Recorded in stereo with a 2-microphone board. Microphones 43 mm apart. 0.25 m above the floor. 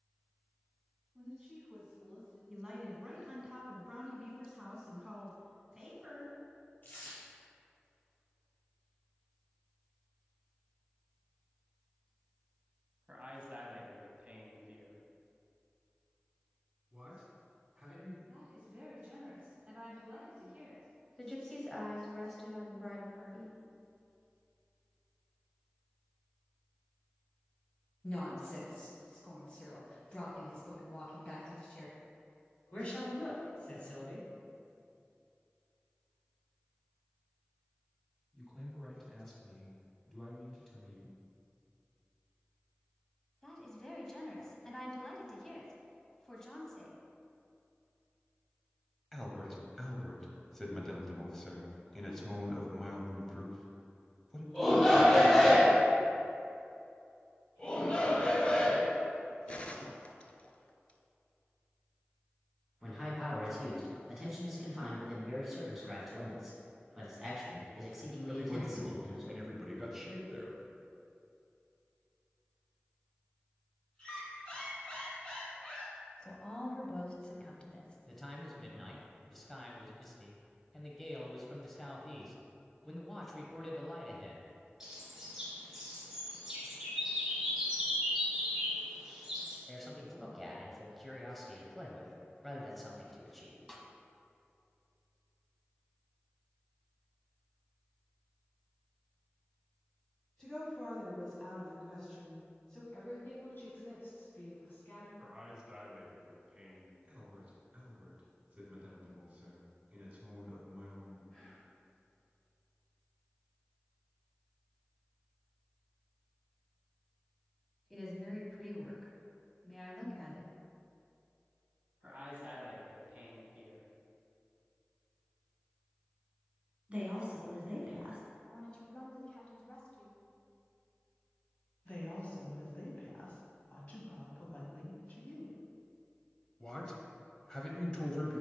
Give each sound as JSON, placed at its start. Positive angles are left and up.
{"t": 1.1, "sound": "a woman speaking", "side_deg": -25, "distance_m": 2.0}
{"t": 2.5, "sound": "a woman speaking", "side_deg": -10, "distance_m": 1.7}
{"t": 6.8, "sound": "a dropped coin", "side_deg": 45, "distance_m": 2.5}
{"t": 13.1, "sound": "a man speaking", "side_deg": -35, "distance_m": 1.2}
{"t": 16.9, "sound": "a man speaking", "side_deg": -15, "distance_m": 2.5}
{"t": 18.3, "sound": "a woman speaking", "side_deg": -25, "distance_m": 1.7}
{"t": 21.2, "sound": "a woman speaking", "side_deg": 5, "distance_m": 1.2}
{"t": 28.0, "sound": "a woman speaking", "side_deg": 30, "distance_m": 1.2}
{"t": 32.7, "sound": "a man speaking", "side_deg": 30, "distance_m": 1.8}
{"t": 38.3, "sound": "a man speaking", "side_deg": 5, "distance_m": 1.6}
{"t": 43.4, "sound": "a woman speaking", "side_deg": 10, "distance_m": 1.2}
{"t": 49.1, "sound": "a man speaking", "side_deg": 5, "distance_m": 1.0}
{"t": 54.5, "sound": "a shout", "side_deg": 5, "distance_m": 1.7}
{"t": 57.6, "sound": "a shout", "side_deg": 25, "distance_m": 1.0}
{"t": 59.5, "sound": "a gunshot", "side_deg": 35, "distance_m": 0.5}
{"t": 62.8, "sound": "a man speaking", "side_deg": -5, "distance_m": 2.5}
{"t": 68.3, "sound": "a man speaking", "side_deg": -10, "distance_m": 1.0}
{"t": 74.0, "sound": "a squeak", "side_deg": 25, "distance_m": 1.7}
{"t": 76.2, "sound": "a woman speaking", "side_deg": 25, "distance_m": 1.0}
{"t": 78.1, "sound": "a man speaking", "side_deg": 5, "distance_m": 1.1}
{"t": 84.8, "sound": "a bird", "side_deg": -10, "distance_m": 2.0}
{"t": 89.7, "sound": "a man speaking", "side_deg": 0, "distance_m": 0.9}
{"t": 93.7, "sound": "a snare drum", "side_deg": 5, "distance_m": 0.8}
{"t": 100.4, "sound": "a woman speaking", "side_deg": 10, "distance_m": 1.7}
{"t": 102.9, "sound": "a woman speaking", "side_deg": 55, "distance_m": 2.0}
{"t": 105.2, "sound": "a man speaking", "side_deg": -15, "distance_m": 1.6}
{"t": 107.1, "sound": "a man speaking", "side_deg": -20, "distance_m": 1.8}
{"t": 111.3, "sound": "whispering", "side_deg": 10, "distance_m": 1.3}
{"t": 117.9, "sound": "a woman speaking", "side_deg": 5, "distance_m": 1.6}
{"t": 122.0, "sound": "a man speaking", "side_deg": -40, "distance_m": 1.9}
{"t": 126.9, "sound": "a woman speaking", "side_deg": -35, "distance_m": 1.9}
{"t": 128.4, "sound": "a woman speaking", "side_deg": 30, "distance_m": 1.4}
{"t": 131.8, "sound": "a woman speaking", "side_deg": 40, "distance_m": 1.7}
{"t": 136.6, "sound": "a man speaking", "side_deg": 15, "distance_m": 0.9}